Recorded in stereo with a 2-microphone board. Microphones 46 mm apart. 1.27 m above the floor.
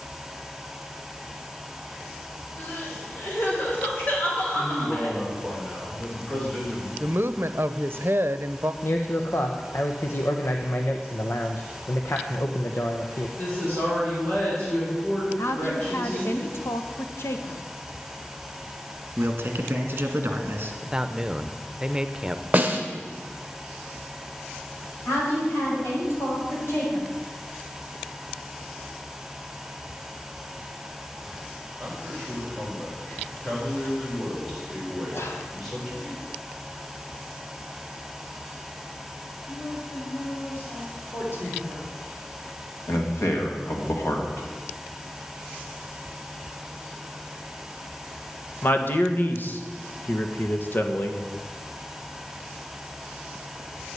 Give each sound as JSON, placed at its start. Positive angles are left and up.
{"t": 2.6, "sound": "crying", "side_deg": 40, "distance_m": 3.5}
{"t": 4.5, "sound": "a man speaking", "side_deg": 20, "distance_m": 5.0}
{"t": 7.0, "sound": "a woman speaking", "side_deg": -55, "distance_m": 0.7}
{"t": 8.8, "sound": "a man speaking", "side_deg": 65, "distance_m": 0.9}
{"t": 13.4, "sound": "a woman speaking", "side_deg": 40, "distance_m": 5.0}
{"t": 15.4, "sound": "a woman speaking", "side_deg": 70, "distance_m": 1.3}
{"t": 19.2, "sound": "a man speaking", "side_deg": -45, "distance_m": 1.9}
{"t": 20.8, "sound": "a man speaking", "side_deg": -15, "distance_m": 0.8}
{"t": 22.5, "sound": "a snare drum", "side_deg": -30, "distance_m": 1.5}
{"t": 25.1, "sound": "a woman speaking", "side_deg": 60, "distance_m": 6.5}
{"t": 31.8, "sound": "a man speaking", "side_deg": 10, "distance_m": 4.5}
{"t": 35.1, "sound": "whispering", "side_deg": 70, "distance_m": 2.5}
{"t": 39.5, "sound": "a woman speaking", "side_deg": 35, "distance_m": 5.5}
{"t": 41.1, "sound": "a woman speaking", "side_deg": 55, "distance_m": 4.5}
{"t": 42.9, "sound": "a man speaking", "side_deg": 65, "distance_m": 2.5}
{"t": 48.6, "sound": "a man speaking", "side_deg": 45, "distance_m": 1.5}